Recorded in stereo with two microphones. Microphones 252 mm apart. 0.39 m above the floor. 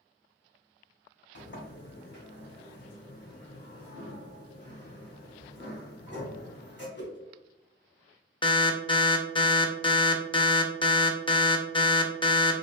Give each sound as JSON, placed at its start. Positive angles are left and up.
{"t": 1.4, "sound": "a sliding door", "side_deg": 45, "distance_m": 1.8}
{"t": 7.0, "sound": "a whoosh", "side_deg": 45, "distance_m": 0.8}
{"t": 8.4, "sound": "an alarm", "side_deg": 20, "distance_m": 0.5}